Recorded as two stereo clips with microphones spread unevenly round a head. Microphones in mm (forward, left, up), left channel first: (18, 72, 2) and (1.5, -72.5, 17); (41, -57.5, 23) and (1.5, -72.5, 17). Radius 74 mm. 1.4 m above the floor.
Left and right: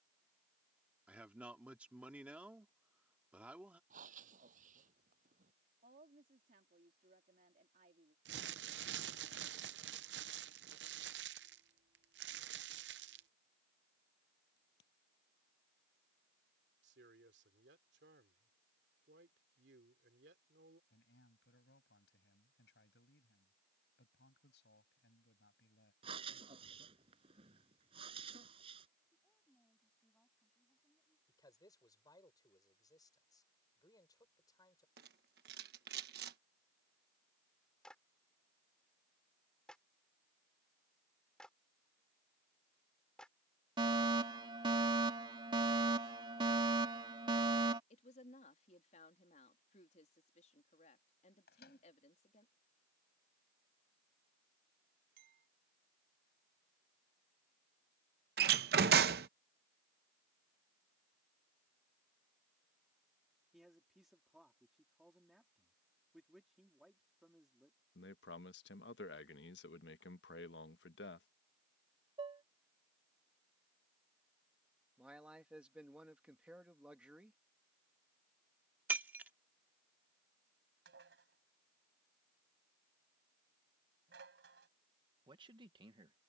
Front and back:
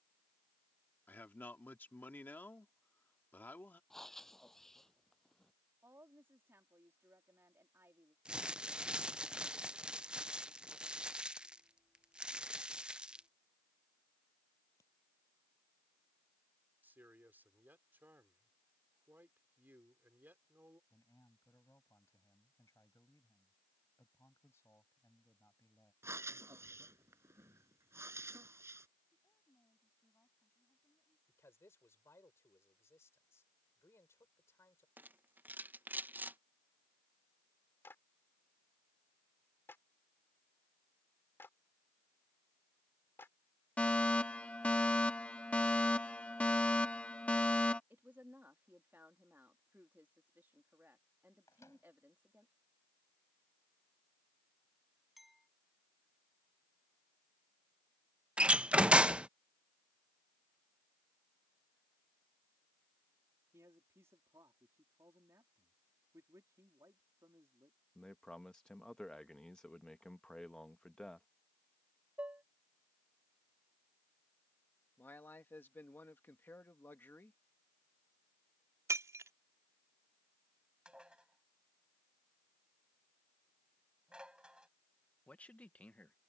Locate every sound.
1.1 s a man speaking: 15° right
3.9 s breathing: 60° right
5.8 s a woman speaking: 135° right
8.2 s crumpling: 95° right
14.6 s a crack: 70° left
16.8 s a man speaking: 115° right
20.9 s a man speaking: 75° left
26.0 s breathing: 150° right
29.1 s a woman speaking: straight ahead
31.3 s a man speaking: 15° left
35.0 s a rattle: 120° right
37.8 s a clap: straight ahead
43.8 s a fire alarm: 35° right
47.9 s a woman speaking: 130° left
51.5 s a microwave: 60° left
55.2 s a clink: 70° right
58.4 s a door slam: 90° right
63.5 s a man speaking: 175° left
68.0 s a man speaking: 105° left
72.2 s dishes clattering: 115° right
75.0 s a man speaking: 15° right
78.9 s breaking glass: 175° right
80.8 s dishes clattering: 90° right
85.3 s a man speaking: 35° right